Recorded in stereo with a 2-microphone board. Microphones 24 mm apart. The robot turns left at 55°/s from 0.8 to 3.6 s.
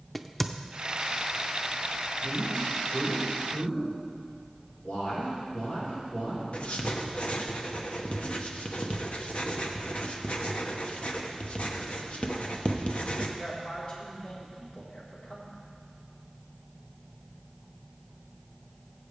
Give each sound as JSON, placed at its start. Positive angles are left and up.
{"t": 0.1, "sound": "a crack", "side_deg": 5, "distance_m": 0.5}
{"t": 2.2, "sound": "a man speaking", "side_deg": 40, "distance_m": 5.0}
{"t": 6.5, "sound": "writing", "side_deg": 50, "distance_m": 1.0}
{"t": 13.4, "sound": "a man speaking", "side_deg": 60, "distance_m": 4.0}